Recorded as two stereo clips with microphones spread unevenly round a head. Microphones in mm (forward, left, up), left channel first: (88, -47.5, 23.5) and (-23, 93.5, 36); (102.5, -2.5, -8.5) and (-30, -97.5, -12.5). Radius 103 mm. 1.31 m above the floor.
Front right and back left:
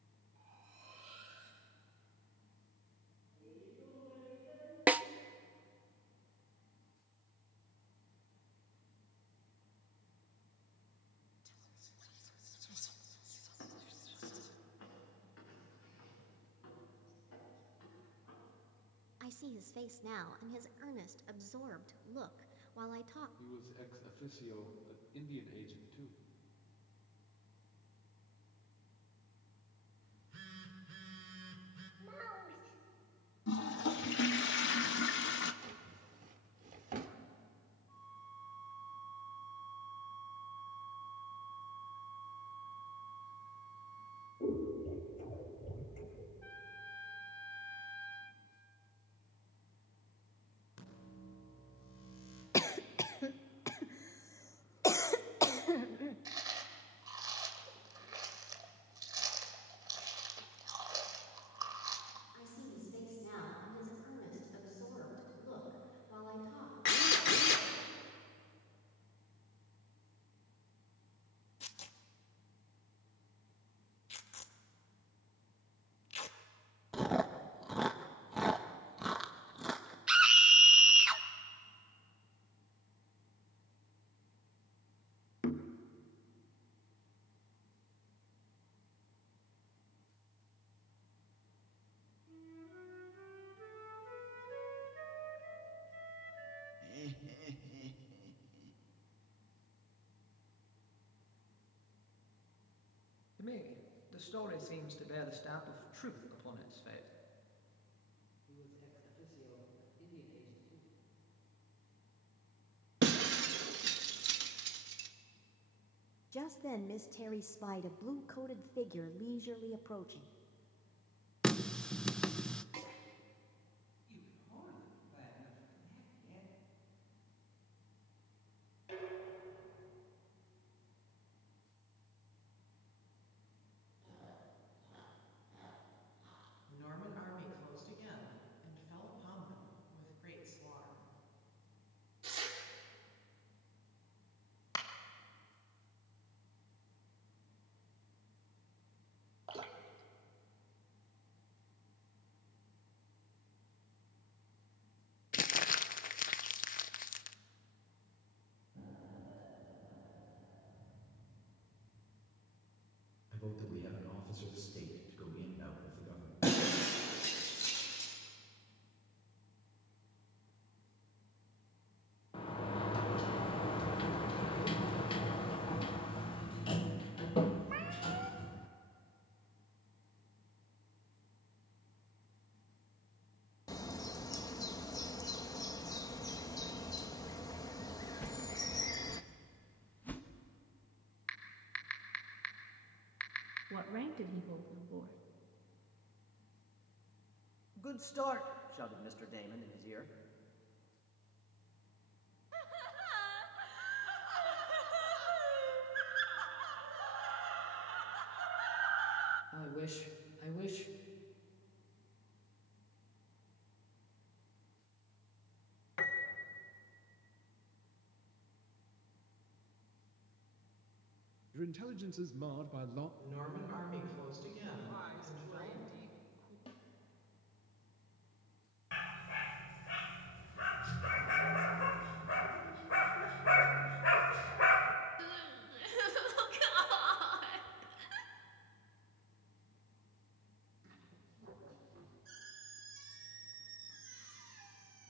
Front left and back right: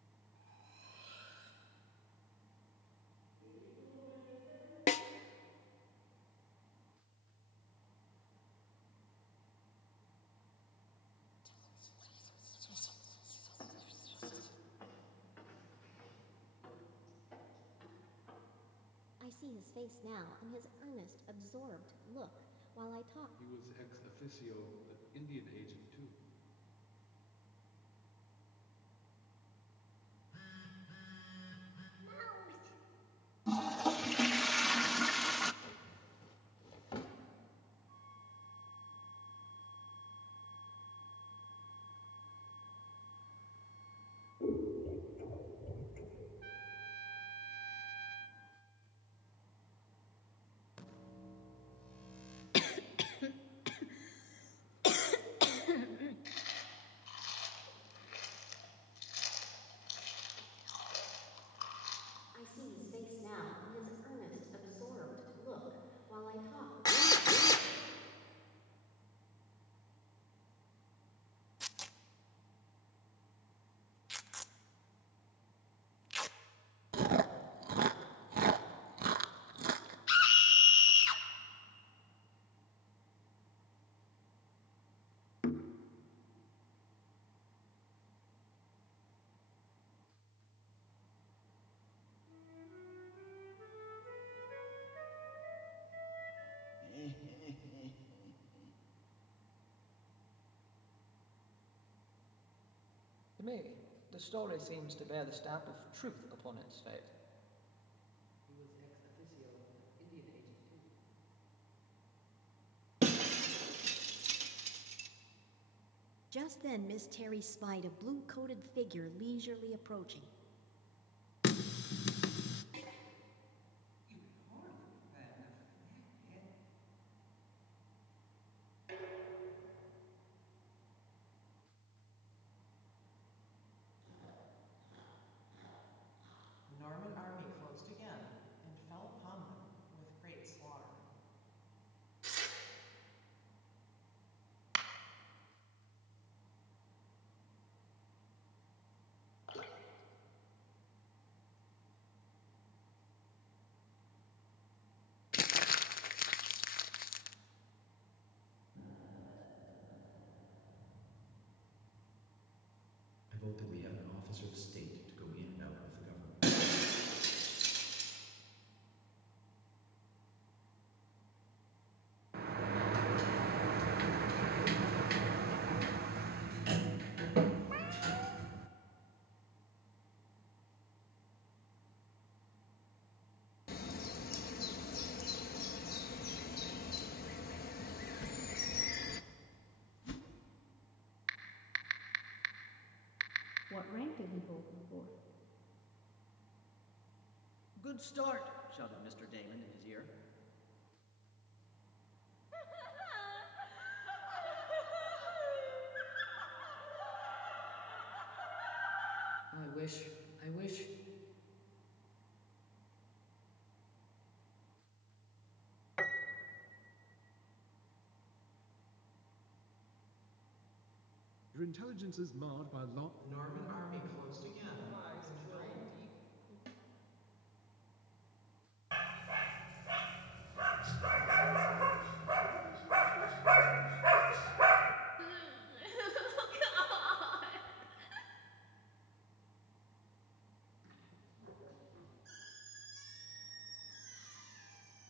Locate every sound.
0.3 s cutlery clinking: 175° right, 5 m
3.3 s laughter: 135° right, 6.5 m
4.9 s a snare drum: 45° left, 0.6 m
11.4 s whispering: 25° right, 1.0 m
13.6 s footsteps: 35° right, 7 m; by 18.4 s 55° right, 9.5 m
19.2 s a woman speaking: 150° left, 0.8 m
23.4 s a man speaking: 10° left, 2.5 m
30.0 s a phone buzzing: 110° left, 3 m
32.0 s a child speaking: 150° right, 3.5 m
33.5 s a toilet flushing: 55° right, 0.9 m
35.6 s a drawer: 95° left, 1.3 m
37.9 s a flute: 135° right, 4 m
44.4 s scissors: straight ahead, 4 m
46.4 s a trumpet: 135° right, 0.8 m
50.8 s a microwave: 45° right, 4 m
52.5 s a cough: 25° left, 0.7 m
56.2 s chewing: 60° left, 2.0 m
62.3 s a woman speaking: 45° right, 5.5 m
66.8 s a drill: 30° right, 2 m
71.6 s tearing paper: 55° right, 0.7 m
76.9 s chewing: 145° right, 0.7 m
80.1 s a scream: 45° left, 1.5 m
85.4 s knocking: straight ahead, 1.1 m
92.3 s a flute: 170° left, 4 m
96.8 s laughter: 105° left, 2.0 m
103.4 s a man speaking: 85° right, 2.0 m
108.5 s a man speaking: 115° right, 4.5 m
113.0 s breaking glass: 160° left, 0.9 m
116.3 s a woman speaking: 130° right, 0.9 m
121.4 s a running tap: 35° left, 0.6 m
122.7 s a snare drum: 155° left, 5 m
124.1 s a man speaking: 115° right, 8.5 m
128.9 s dishes clattering: 115° right, 6.5 m
134.0 s chewing: 150° right, 7.5 m
136.7 s a woman speaking: 35° right, 8.5 m
142.2 s tearing paper: 165° right, 2.5 m
144.8 s a clap: 125° right, 1.3 m
149.5 s dripping: 65° left, 2.5 m
155.3 s crumpling: 5° right, 0.6 m
158.7 s an explosion: straight behind, 3.5 m
163.3 s a man speaking: 130° right, 4.5 m
166.4 s breaking glass: 130° right, 4.5 m
172.3 s a sliding door: 115° right, 0.8 m
177.7 s a cat meowing: 170° left, 1.4 m
183.7 s a bird: 20° left, 0.9 m
188.2 s a whoosh: 30° left, 1.4 m
191.3 s typing on a keyboard: 135° right, 1.2 m
193.7 s a woman speaking: 100° left, 1.6 m
197.8 s a man speaking: 25° left, 2 m
202.5 s laughter: 120° left, 1.2 m
209.5 s a man speaking: 5° left, 2.5 m
216.0 s a piano: 50° right, 1.4 m
221.5 s a man speaking: straight behind, 0.7 m
223.2 s a woman speaking: 175° right, 7 m
224.8 s a woman speaking: 155° left, 4 m
226.7 s a snare drum: 120° right, 2 m
228.9 s a dog barking: 85° right, 1.6 m
235.2 s crying: 135° left, 1.9 m
240.8 s a squeak: straight behind, 5.5 m